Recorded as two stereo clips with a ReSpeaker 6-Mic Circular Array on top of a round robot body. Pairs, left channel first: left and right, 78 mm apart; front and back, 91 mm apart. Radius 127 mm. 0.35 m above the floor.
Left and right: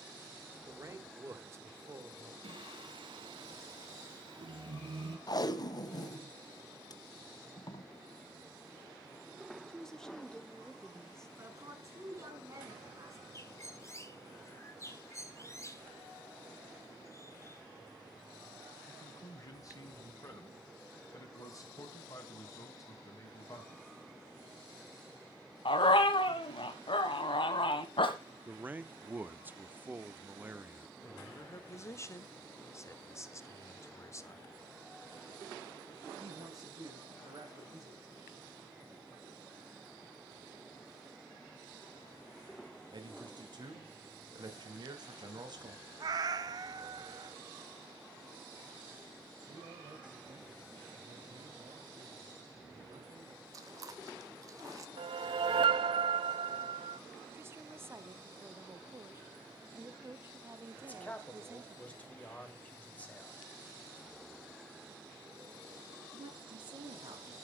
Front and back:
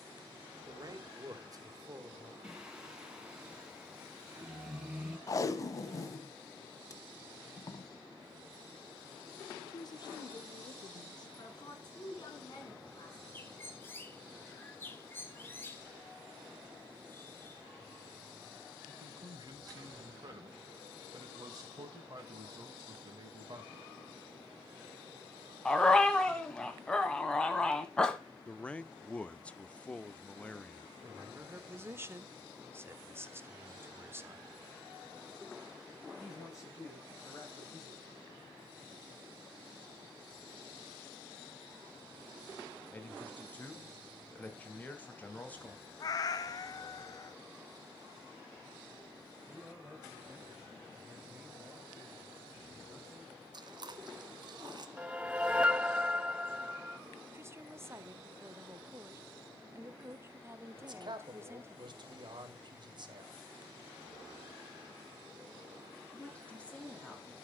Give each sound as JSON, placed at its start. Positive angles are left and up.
{"t": 0.7, "sound": "a man speaking", "azimuth_deg": -140, "distance_m": 2.5}
{"t": 2.4, "sound": "singing", "azimuth_deg": -100, "distance_m": 2.5}
{"t": 5.3, "sound": "tape being pulled", "azimuth_deg": 55, "distance_m": 1.2}
{"t": 9.7, "sound": "a woman speaking", "azimuth_deg": 10, "distance_m": 1.4}
{"t": 11.4, "sound": "a woman speaking", "azimuth_deg": -45, "distance_m": 6.0}
{"t": 13.3, "sound": "a bird", "azimuth_deg": 55, "distance_m": 1.9}
{"t": 18.8, "sound": "a man speaking", "azimuth_deg": 135, "distance_m": 3.5}
{"t": 25.6, "sound": "a dog barking", "azimuth_deg": 80, "distance_m": 1.4}
{"t": 28.5, "sound": "a man speaking", "azimuth_deg": -60, "distance_m": 0.9}
{"t": 31.0, "sound": "a man speaking", "azimuth_deg": 125, "distance_m": 1.5}
{"t": 36.2, "sound": "a man speaking", "azimuth_deg": -50, "distance_m": 8.0}
{"t": 42.9, "sound": "a man speaking", "azimuth_deg": -70, "distance_m": 2.5}
{"t": 46.0, "sound": "a cat meowing", "azimuth_deg": -50, "distance_m": 0.6}
{"t": 49.5, "sound": "a man speaking", "azimuth_deg": -95, "distance_m": 2.0}
{"t": 53.5, "sound": "chewing", "azimuth_deg": -140, "distance_m": 0.8}
{"t": 55.0, "sound": "a whoosh", "azimuth_deg": -100, "distance_m": 0.5}
{"t": 57.3, "sound": "a woman speaking", "azimuth_deg": -135, "distance_m": 1.1}
{"t": 60.8, "sound": "a man speaking", "azimuth_deg": 160, "distance_m": 2.5}
{"t": 66.1, "sound": "a woman speaking", "azimuth_deg": -75, "distance_m": 5.0}